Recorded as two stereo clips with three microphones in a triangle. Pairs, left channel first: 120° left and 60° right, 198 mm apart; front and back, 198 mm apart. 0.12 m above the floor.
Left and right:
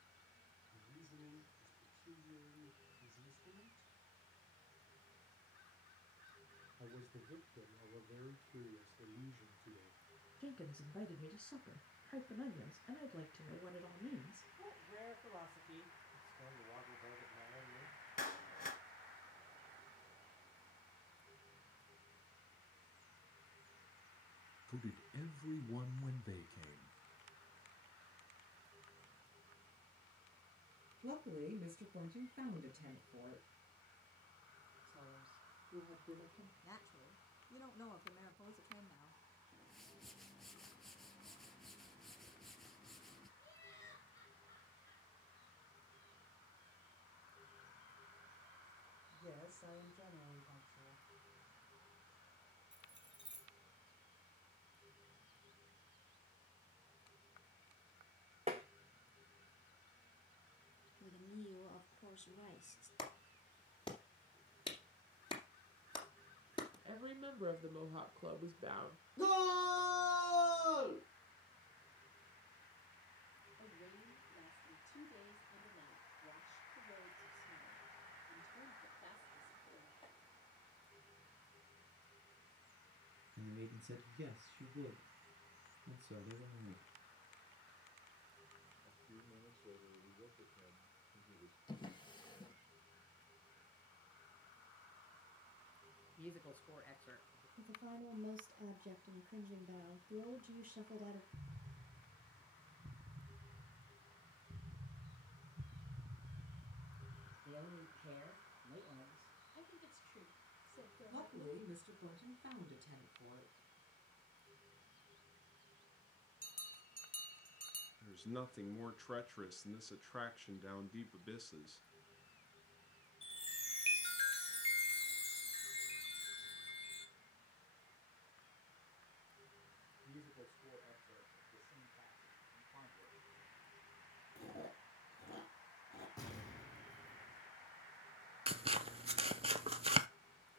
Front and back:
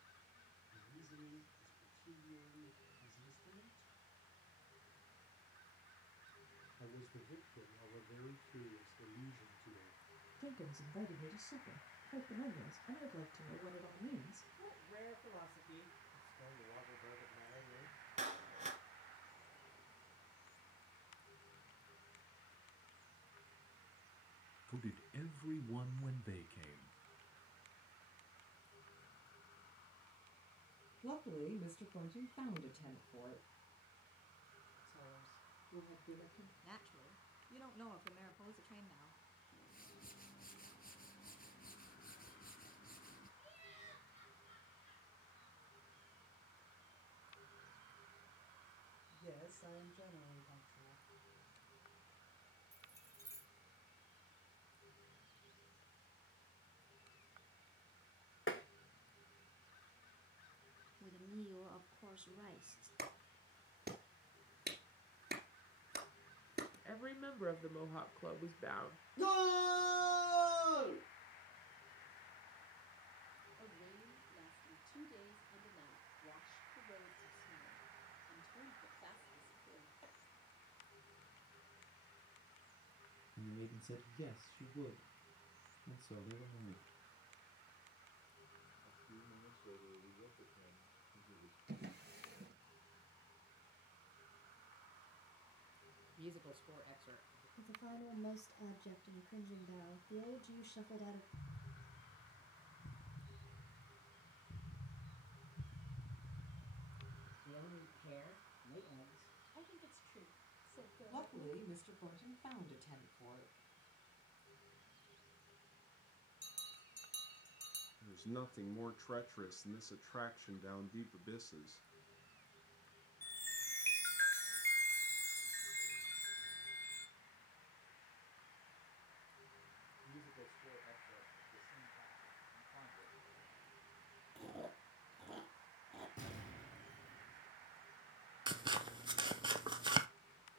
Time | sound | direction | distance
0.7 | a man speaking | 20° left | 5.5 m
6.8 | a man speaking | 5° right | 3.5 m
10.4 | a woman speaking | 45° left | 1.7 m
14.6 | a man speaking | 30° left | 4 m
18.2 | a clap | 140° left | 1.3 m
24.7 | a man speaking | 70° left | 1.1 m
31.0 | a woman speaking | 50° right | 2 m
34.9 | a woman speaking | 25° left | 4 m
36.6 | a woman speaking | 80° left | 1.0 m
39.5 | a whoosh | 30° left | 1.5 m
43.4 | laughter | 50° left | 2.5 m
49.1 | a woman speaking | 50° left | 5 m
52.7 | keys jangling | 75° right | 2.5 m
58.5 | tapping | 5° right | 1.3 m
61.0 | a woman speaking | 100° left | 1.3 m
63.0 | a clap | straight behind | 2 m
66.8 | a woman speaking | 75° right | 1.3 m
69.2 | a shout | 45° left | 3.5 m
73.6 | a woman speaking | 70° left | 4.5 m
80.0 | chopping | 60° left | 3 m
83.4 | a man speaking | 65° right | 3 m
88.8 | a man speaking | 30° left | 5 m
91.7 | a drawer | 175° right | 1.5 m
96.2 | a woman speaking | 165° right | 1.3 m
97.6 | a woman speaking | 20° right | 3 m
101.3 | an explosion | 15° right | 0.7 m
107.5 | a man speaking | 5° right | 2.5 m
109.5 | a woman speaking | 80° left | 3.5 m
111.1 | a woman speaking | 55° right | 3.5 m
116.4 | a bell | 165° left | 1.3 m
118.0 | a man speaking | 30° left | 1.2 m
123.2 | a chime | 75° left | 1.5 m
130.0 | a woman speaking | 40° left | 4 m
134.3 | chewing | 90° left | 3 m
136.2 | an explosion | 50° left | 3.5 m
138.5 | scissors | 120° right | 0.6 m